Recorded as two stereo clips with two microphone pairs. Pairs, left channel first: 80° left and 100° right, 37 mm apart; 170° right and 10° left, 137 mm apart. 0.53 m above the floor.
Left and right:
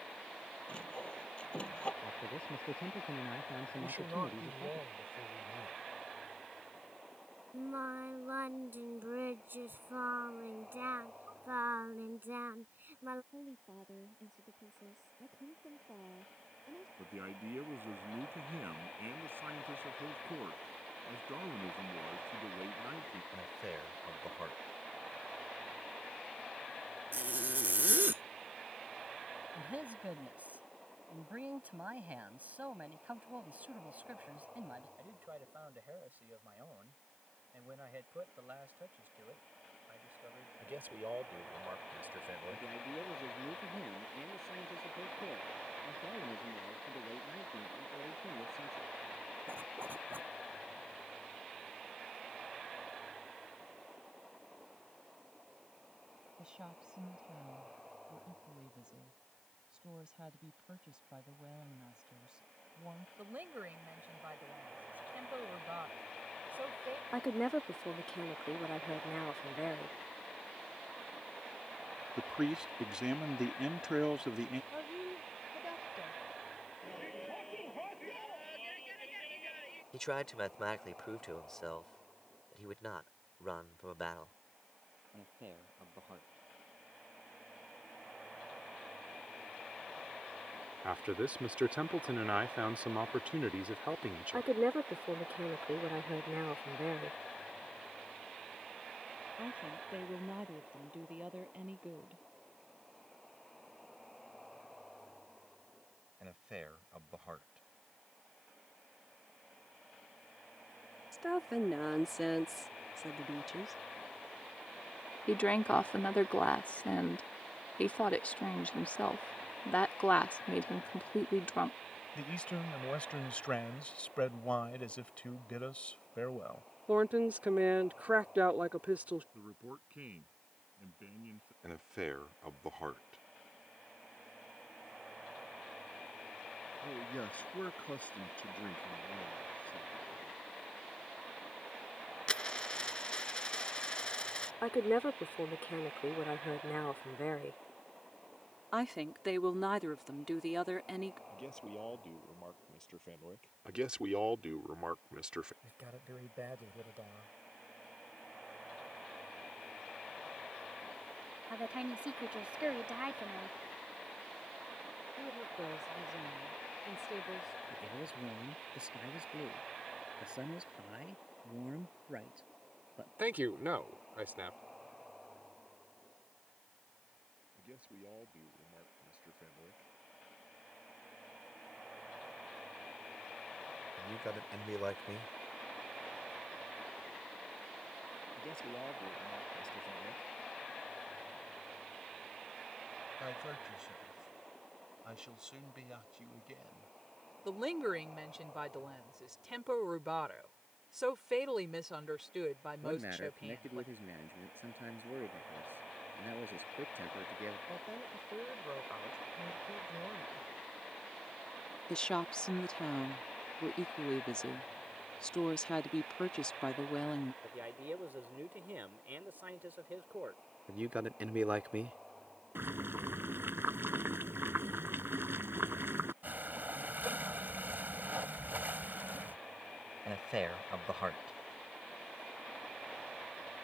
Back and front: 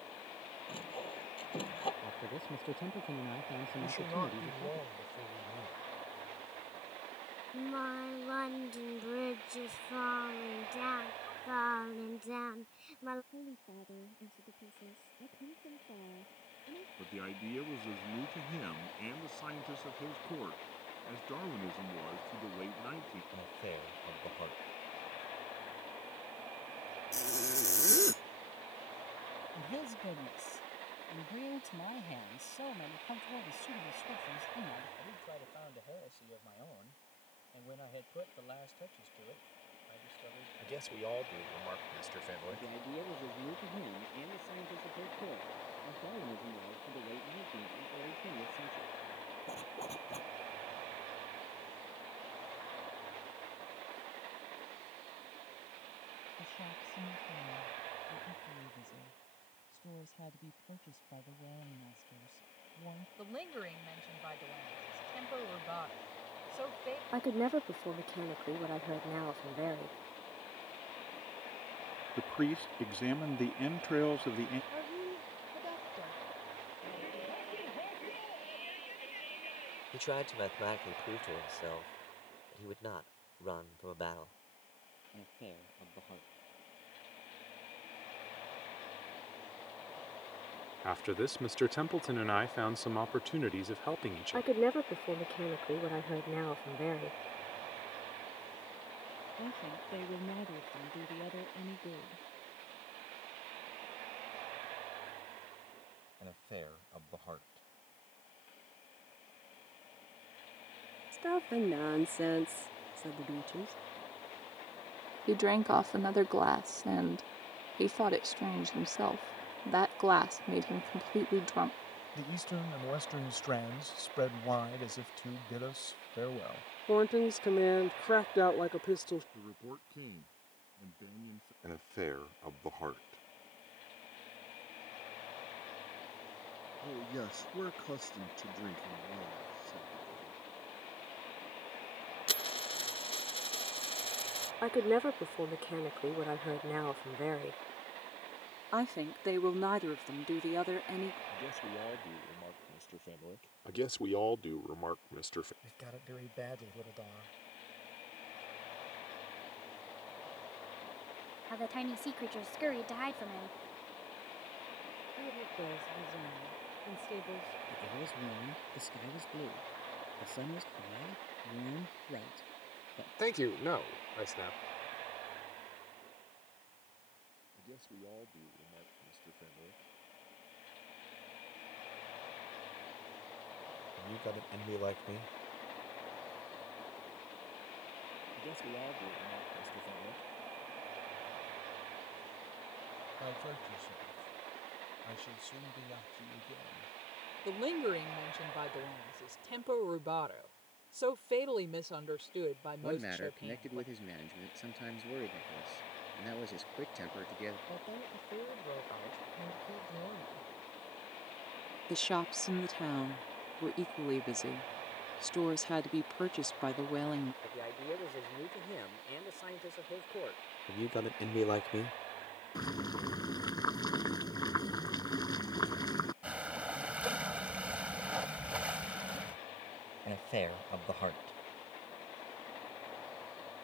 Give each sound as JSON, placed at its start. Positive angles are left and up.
{"t": 0.7, "sound": "sawing", "azimuth_deg": 140}
{"t": 2.0, "sound": "a man speaking", "azimuth_deg": 140}
{"t": 3.8, "sound": "a man speaking", "azimuth_deg": -100}
{"t": 7.5, "sound": "singing", "azimuth_deg": -75}
{"t": 13.3, "sound": "a woman speaking", "azimuth_deg": 170}
{"t": 17.0, "sound": "a man speaking", "azimuth_deg": -85}
{"t": 23.3, "sound": "a man speaking", "azimuth_deg": 180}
{"t": 27.1, "sound": "a zipper", "azimuth_deg": -105}
{"t": 29.6, "sound": "a man speaking", "azimuth_deg": -145}
{"t": 35.0, "sound": "a man speaking", "azimuth_deg": -135}
{"t": 40.6, "sound": "a man speaking", "azimuth_deg": -80}
{"t": 42.5, "sound": "a man speaking", "azimuth_deg": 155}
{"t": 49.5, "sound": "a zipper", "azimuth_deg": -130}
{"t": 56.4, "sound": "a woman speaking", "azimuth_deg": -165}
{"t": 63.2, "sound": "a woman speaking", "azimuth_deg": -70}
{"t": 67.1, "sound": "a woman speaking", "azimuth_deg": 25}
{"t": 72.2, "sound": "a man speaking", "azimuth_deg": -105}
{"t": 74.7, "sound": "a woman speaking", "azimuth_deg": -40}
{"t": 76.8, "sound": "a shout", "azimuth_deg": 160}
{"t": 79.9, "sound": "a man speaking", "azimuth_deg": 155}
{"t": 85.1, "sound": "a man speaking", "azimuth_deg": -135}
{"t": 90.8, "sound": "a man speaking", "azimuth_deg": -75}
{"t": 94.3, "sound": "a woman speaking", "azimuth_deg": -90}
{"t": 99.4, "sound": "a woman speaking", "azimuth_deg": -155}
{"t": 106.2, "sound": "a man speaking", "azimuth_deg": -35}
{"t": 111.1, "sound": "a woman speaking", "azimuth_deg": -15}
{"t": 115.3, "sound": "a woman speaking", "azimuth_deg": 55}
{"t": 122.2, "sound": "a man speaking", "azimuth_deg": 130}
{"t": 126.9, "sound": "a woman speaking", "azimuth_deg": -125}
{"t": 129.3, "sound": "a man speaking", "azimuth_deg": -50}
{"t": 131.6, "sound": "a man speaking", "azimuth_deg": -35}
{"t": 136.8, "sound": "a man speaking", "azimuth_deg": 130}
{"t": 142.3, "sound": "a dropped coin", "azimuth_deg": 145}
{"t": 144.6, "sound": "a woman speaking", "azimuth_deg": 80}
{"t": 148.7, "sound": "a woman speaking", "azimuth_deg": -25}
{"t": 151.3, "sound": "a man speaking", "azimuth_deg": 155}
{"t": 153.7, "sound": "a man speaking", "azimuth_deg": -150}
{"t": 155.6, "sound": "a man speaking", "azimuth_deg": -75}
{"t": 161.5, "sound": "a woman speaking", "azimuth_deg": -80}
{"t": 165.2, "sound": "a woman speaking", "azimuth_deg": 175}
{"t": 167.7, "sound": "a man speaking", "azimuth_deg": -165}
{"t": 173.2, "sound": "a man speaking", "azimuth_deg": -110}
{"t": 177.6, "sound": "a man speaking", "azimuth_deg": -45}
{"t": 184.0, "sound": "a man speaking", "azimuth_deg": 170}
{"t": 188.3, "sound": "a man speaking", "azimuth_deg": 145}
{"t": 193.2, "sound": "a man speaking", "azimuth_deg": -30}
{"t": 197.4, "sound": "a woman speaking", "azimuth_deg": -25}
{"t": 202.8, "sound": "a man speaking", "azimuth_deg": -80}
{"t": 207.7, "sound": "a woman speaking", "azimuth_deg": -165}
{"t": 211.9, "sound": "a woman speaking", "azimuth_deg": 110}
{"t": 217.4, "sound": "a man speaking", "azimuth_deg": -105}
{"t": 220.7, "sound": "a man speaking", "azimuth_deg": -140}
{"t": 222.6, "sound": "boiling", "azimuth_deg": -110}
{"t": 226.2, "sound": "breathing", "azimuth_deg": -70}
{"t": 230.1, "sound": "a man speaking", "azimuth_deg": -165}